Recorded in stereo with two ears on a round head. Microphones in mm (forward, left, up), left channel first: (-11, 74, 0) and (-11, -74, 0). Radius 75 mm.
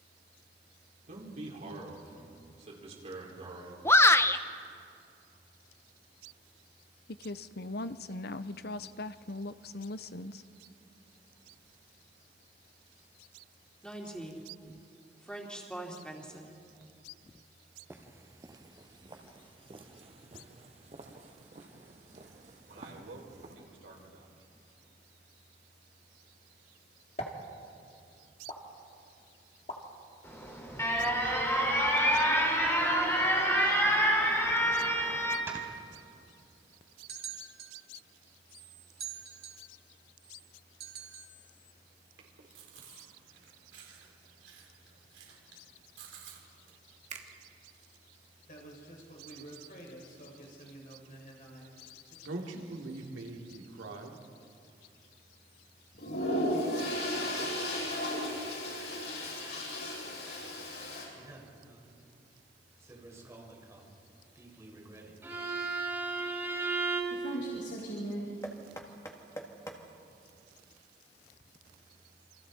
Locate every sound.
1.1 s a man speaking: 50° right (ahead or behind), 5 m; by 3.8 s 35° right (ahead or behind), 5 m
3.9 s a shout: 15° left (ahead or behind), 0.8 m
7.1 s a woman speaking: 65° left (ahead or behind), 0.6 m
13.8 s a woman speaking: 5° left (ahead or behind), 3 m
17.9 s footsteps: 15° right (ahead or behind), 1.4 m; by 23.5 s 45° right (ahead or behind), 4 m
22.7 s a man speaking: 75° right (ahead or behind), 4.5 m
27.2 s a pop: 40° left (ahead or behind), 2.5 m
30.2 s an alarm: 15° left (ahead or behind), 5 m
35.5 s snoring: 15° right (ahead or behind), 3 m
37.1 s a bell: 60° right (ahead or behind), 2.5 m
42.2 s chewing: 85° right, 4 m
47.1 s a finger snap: 45° right (ahead or behind), 2 m
48.5 s a man speaking: 55° left (ahead or behind), 5.5 m
52.2 s a man speaking: 85° right, 3 m
56.0 s a toilet flushing: 65° left (ahead or behind), 9 m
61.1 s a man speaking: 20° right (ahead or behind), 5 m
65.2 s a violin: 15° right (ahead or behind), 6.5 m
67.1 s a woman speaking: 75° left (ahead or behind), 4 m
68.4 s knocking: 15° left (ahead or behind), 1.7 m